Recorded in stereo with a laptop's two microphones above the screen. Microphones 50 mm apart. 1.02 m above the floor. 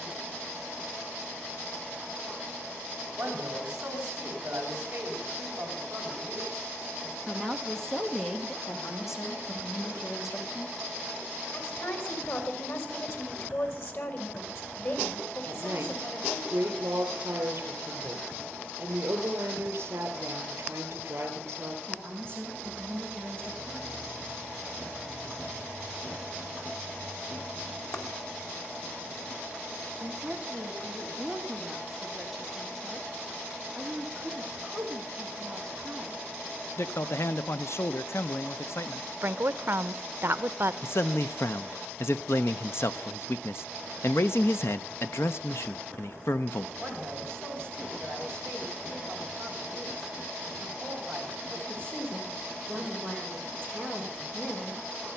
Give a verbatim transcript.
Her mouth was so big that her arms started crying before it started talking. At times I thought that he must be heading towards the starting point. Then the At night, decisive great log fires were kindled, and the overlanders sat down trying to dry themselves. Her arms started crying before it started talking. I'm careful of the beautiful mouse, said Duchess to herself. I really couldn't, couldn't keep the mouse quiet. Dick felt a hand upon his shoulder, trembling with excitement. Sprinkle with crumbs, dot with butter. He suddenly frowned, as if blaming himself for his weakness, and raising his head, addressed Mushu in a firm voice. One day was so steep that I was afraid to keep on the top of the roots. The whole life, which would see him, running like a talent for him.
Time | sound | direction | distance
3.1 | a man speaking | 20° right (ahead or behind) | 5.5 m
7.3 | a woman speaking | 5° left (ahead or behind) | 1.2 m
8.7 | a woman speaking | 85° left | 3 m
11.5 | a woman speaking | 60° left (ahead or behind) | 4.5 m
15.5 | a woman speaking | 55° right (ahead or behind) | 4 m
21.9 | a woman speaking | 25° left (ahead or behind) | 6 m
27.9 | chopping | 65° left (ahead or behind) | 2.5 m
30.0 | a woman speaking | centre (ahead or behind) | 1.9 m
36.8 | a man speaking | 60° left (ahead or behind) | 0.6 m
39.2 | a woman speaking | 50° right (ahead or behind) | 0.6 m
40.8 | a man speaking | 55° left (ahead or behind) | 0.6 m
46.8 | a man speaking | 20° left (ahead or behind) | 4 m
51.7 | a woman speaking | 25° left (ahead or behind) | 3 m